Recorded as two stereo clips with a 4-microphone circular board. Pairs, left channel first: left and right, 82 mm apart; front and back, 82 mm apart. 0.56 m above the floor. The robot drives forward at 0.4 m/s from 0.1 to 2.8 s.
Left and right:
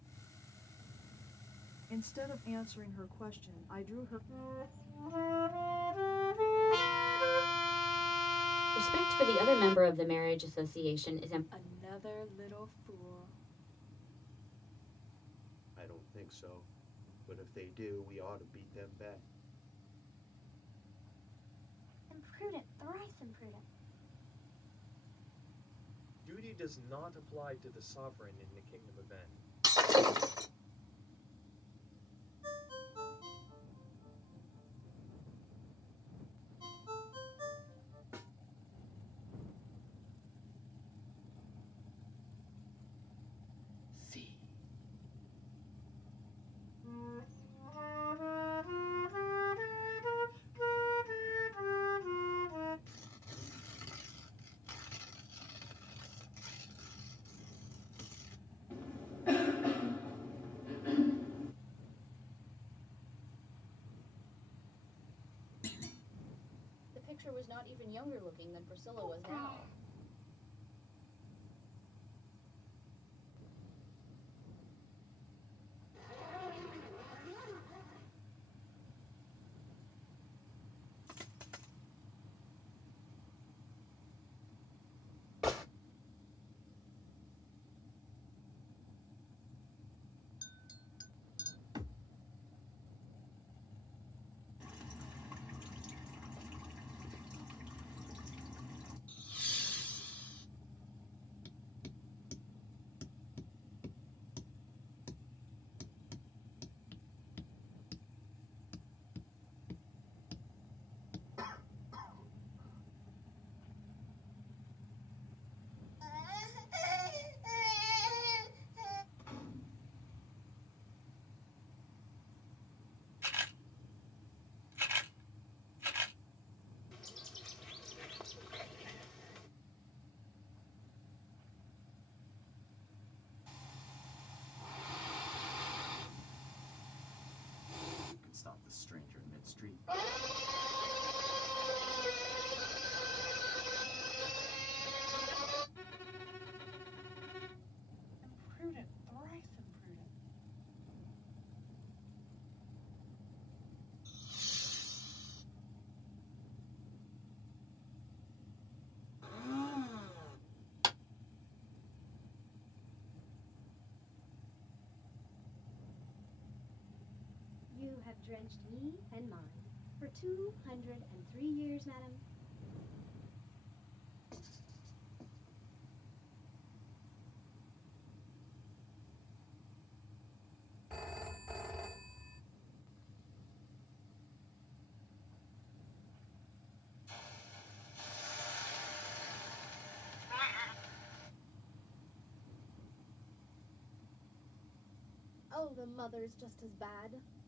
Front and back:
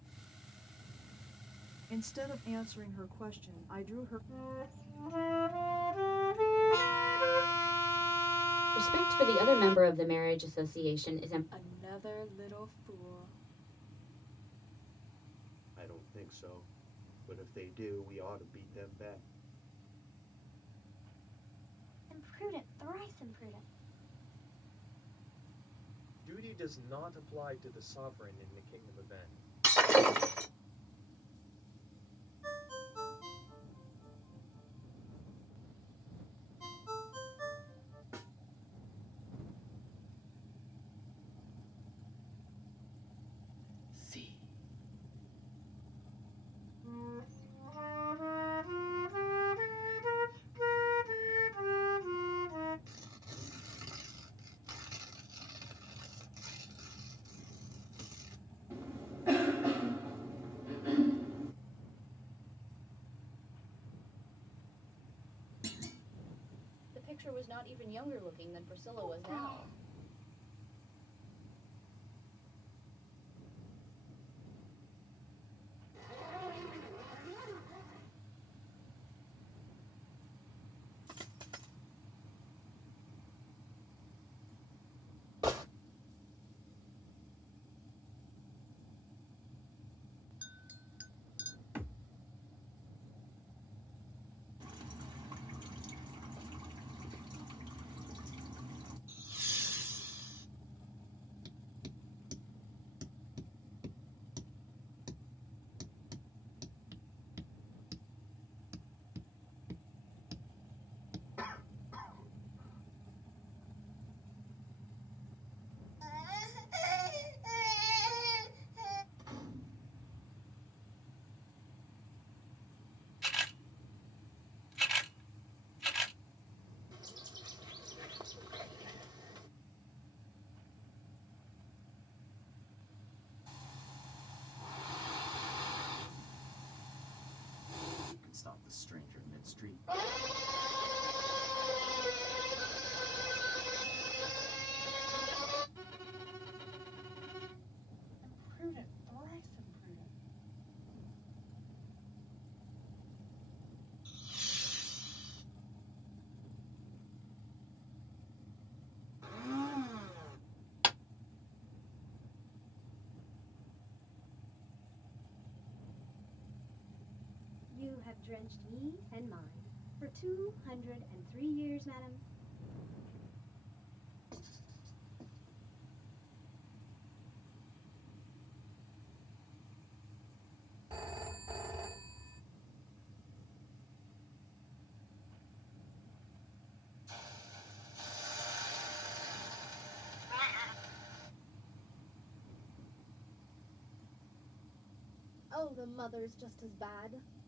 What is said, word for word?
Instead of answering her question, I drew her... Respect for the other member of the marriage association is... Another little fool. I don't think so. But if they do, we ought to beat them back. Imprudent, thrice imprudent. Duty does not apply to the sovereign in the Kingdom of Ben. See. Was not even younger looking than Priscilla was now. Stop the stranger in mid-street. Imprudent, thrice imprudent. You have drenched me and mine for two hundred and three years, madam. Oh, the mother's just as bad.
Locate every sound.
1.9 s a woman speaking: 70° left, 0.7 m; by 4.2 s 135° left, 0.7 m
4.3 s a flute: 105° right, 1.2 m
6.7 s a trumpet: 5° right, 0.6 m
8.8 s a woman speaking: 170° right, 2.5 m
11.5 s a woman speaking: straight behind, 1.0 m
15.8 s a man speaking: 175° right, 1.0 m
22.1 s a woman speaking: 145° right, 1.8 m
26.3 s a man speaking: 175° right, 2 m
29.6 s breaking glass: 130° right, 1.3 m
32.4 s a ringtone: 100° right, 0.9 m
38.1 s a snare drum: 140° right, 0.7 m
43.6 s whispering: 130° left, 1.1 m
46.8 s a flute: 150° left, 2 m
52.9 s tearing paper: 145° left, 1.0 m
58.7 s a cough: 145° left, 1.2 m
65.6 s a clunk: 140° left, 0.6 m
67.0 s a woman speaking: 130° right, 1.5 m
69.0 s a child speaking: 155° right, 1.6 m
75.9 s a zipper: 160° right, 1.7 m
79.0 s a squeak: 160° left, 1.7 m
81.1 s a dropped coin: 165° right, 1.7 m
85.4 s a gunshot: 175° right, 1.6 m
90.4 s a clink: 110° left, 0.7 m
91.8 s a thud: 120° right, 1.3 m
94.6 s dripping: 170° right, 1.4 m
99.1 s laughter: 145° left, 0.9 m
101.5 s tapping: 150° left, 1.0 m
106.9 s tapping: 145° left, 0.5 m
111.4 s a cough: 120° right, 1.9 m
116.0 s a baby crying: 140° right, 0.9 m
119.1 s a gunshot: 150° left, 0.9 m
123.2 s a camera shutter: 90° right, 0.7 m
126.9 s a bird: 175° left, 0.8 m
133.5 s breathing: 170° right, 2.5 m
138.2 s a man speaking: 155° left, 2 m
139.9 s a scream: straight behind, 1.7 m
145.8 s a violin: 150° left, 1.7 m
148.2 s a woman speaking: 165° right, 2.5 m
154.1 s laughter: 110° right, 0.7 m
159.2 s a blender: 140° left, 1.5 m
160.8 s a clap: 110° right, 1.2 m
167.7 s a woman speaking: 140° right, 0.9 m
174.3 s writing: straight behind, 2 m
180.9 s a phone ringing: 175° right, 2.0 m
187.1 s a hiss: 155° left, 2 m
190.3 s a cat meowing: 160° left, 1.0 m
195.5 s a woman speaking: 175° right, 2 m